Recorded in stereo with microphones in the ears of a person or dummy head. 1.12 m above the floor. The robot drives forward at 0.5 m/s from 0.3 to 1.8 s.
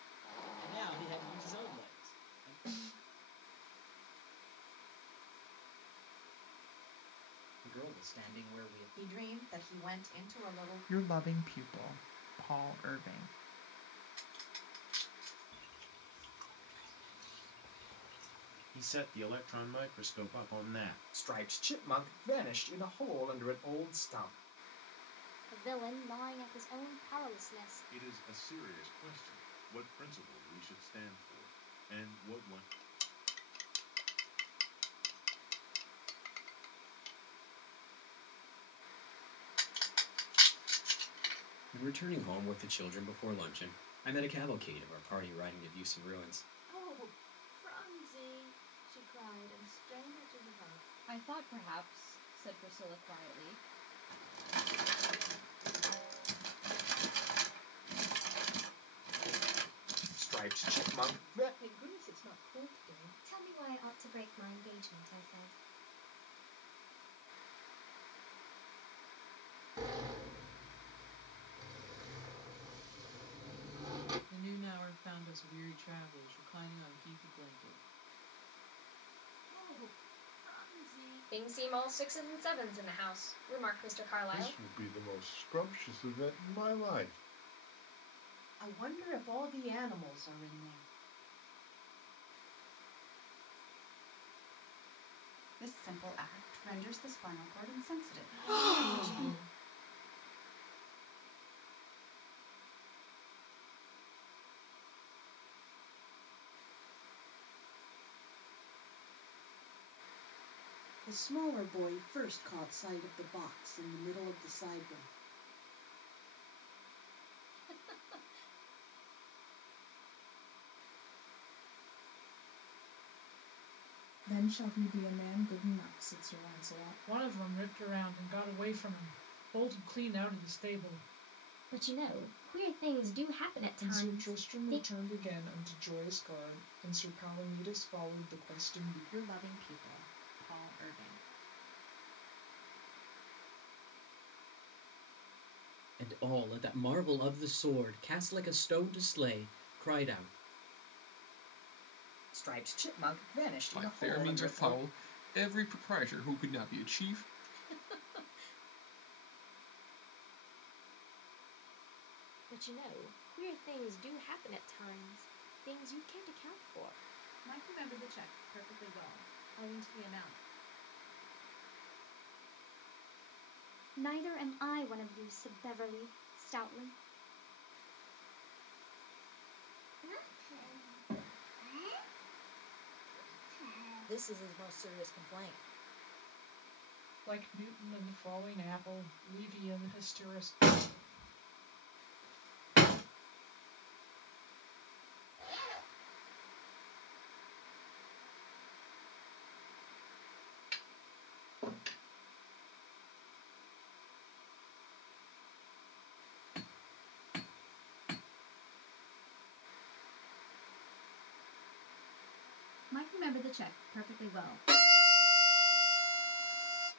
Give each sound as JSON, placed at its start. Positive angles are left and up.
{"t": 0.6, "sound": "a man speaking", "side_deg": 25, "distance_m": 0.8}
{"t": 2.6, "sound": "a snare drum", "side_deg": -40, "distance_m": 1.0}
{"t": 7.6, "sound": "a man speaking", "side_deg": -50, "distance_m": 1.1}
{"t": 9.0, "sound": "a woman speaking", "side_deg": -10, "distance_m": 2.5}
{"t": 10.9, "sound": "a woman speaking", "side_deg": 70, "distance_m": 0.6}
{"t": 14.2, "sound": "a crack", "side_deg": -20, "distance_m": 1.3}
{"t": 15.5, "sound": "chewing", "side_deg": -15, "distance_m": 2.0}
{"t": 18.7, "sound": "a man speaking", "side_deg": -75, "distance_m": 0.8}
{"t": 21.1, "sound": "a man speaking", "side_deg": 35, "distance_m": 1.3}
{"t": 25.5, "sound": "a woman speaking", "side_deg": 25, "distance_m": 0.6}
{"t": 27.9, "sound": "a man speaking", "side_deg": 15, "distance_m": 1.1}
{"t": 32.7, "sound": "cutlery clinking", "side_deg": 75, "distance_m": 0.6}
{"t": 39.6, "sound": "a crack", "side_deg": 30, "distance_m": 1.5}
{"t": 41.7, "sound": "a man speaking", "side_deg": 50, "distance_m": 0.9}
{"t": 46.7, "sound": "a woman speaking", "side_deg": -5, "distance_m": 2.0}
{"t": 51.1, "sound": "a woman speaking", "side_deg": -15, "distance_m": 0.7}
{"t": 54.1, "sound": "a drawer", "side_deg": -70, "distance_m": 0.6}
{"t": 60.2, "sound": "a man speaking", "side_deg": 15, "distance_m": 1.0}
{"t": 61.6, "sound": "a woman speaking", "side_deg": -5, "distance_m": 2.0}
{"t": 63.2, "sound": "a woman speaking", "side_deg": -40, "distance_m": 1.4}
{"t": 69.8, "sound": "a sliding door", "side_deg": -25, "distance_m": 0.6}
{"t": 74.3, "sound": "a woman speaking", "side_deg": -50, "distance_m": 1.5}
{"t": 79.5, "sound": "a woman speaking", "side_deg": -45, "distance_m": 2.0}
{"t": 81.3, "sound": "a woman speaking", "side_deg": 20, "distance_m": 1.7}
{"t": 84.3, "sound": "a man speaking", "side_deg": 30, "distance_m": 0.7}
{"t": 88.6, "sound": "a woman speaking", "side_deg": 5, "distance_m": 2.0}
{"t": 95.6, "sound": "a woman speaking", "side_deg": -5, "distance_m": 2.5}
{"t": 98.3, "sound": "a gasp", "side_deg": -5, "distance_m": 2.0}
{"t": 111.1, "sound": "a woman speaking", "side_deg": -15, "distance_m": 1.9}
{"t": 117.5, "sound": "a giggle", "side_deg": 15, "distance_m": 1.7}
{"t": 124.3, "sound": "a woman speaking", "side_deg": 50, "distance_m": 1.0}
{"t": 127.1, "sound": "a woman speaking", "side_deg": -40, "distance_m": 1.4}
{"t": 131.7, "sound": "a woman speaking", "side_deg": -75, "distance_m": 0.7}
{"t": 133.8, "sound": "a woman speaking", "side_deg": -30, "distance_m": 2.0}
{"t": 139.1, "sound": "a woman speaking", "side_deg": -45, "distance_m": 0.7}
{"t": 146.0, "sound": "a man speaking", "side_deg": -50, "distance_m": 0.6}
{"t": 152.3, "sound": "a man speaking", "side_deg": 50, "distance_m": 1.1}
{"t": 153.7, "sound": "a man speaking", "side_deg": 65, "distance_m": 0.7}
{"t": 157.4, "sound": "a giggle", "side_deg": 40, "distance_m": 0.8}
{"t": 162.5, "sound": "a woman speaking", "side_deg": 45, "distance_m": 0.6}
{"t": 167.4, "sound": "a woman speaking", "side_deg": 50, "distance_m": 1.4}
{"t": 174.0, "sound": "a woman speaking", "side_deg": 15, "distance_m": 0.8}
{"t": 180.0, "sound": "a child speaking", "side_deg": -30, "distance_m": 0.7}
{"t": 184.1, "sound": "a woman speaking", "side_deg": -20, "distance_m": 0.6}
{"t": 187.3, "sound": "a woman speaking", "side_deg": 5, "distance_m": 1.9}
{"t": 190.6, "sound": "a door slam", "side_deg": -55, "distance_m": 1.3}
{"t": 195.4, "sound": "a zipper", "side_deg": -10, "distance_m": 2.5}
{"t": 200.7, "sound": "tapping", "side_deg": -25, "distance_m": 1.8}
{"t": 206.6, "sound": "hammering", "side_deg": 5, "distance_m": 1.7}
{"t": 212.9, "sound": "a woman speaking", "side_deg": -60, "distance_m": 1.5}
{"t": 214.7, "sound": "a violin", "side_deg": -20, "distance_m": 0.7}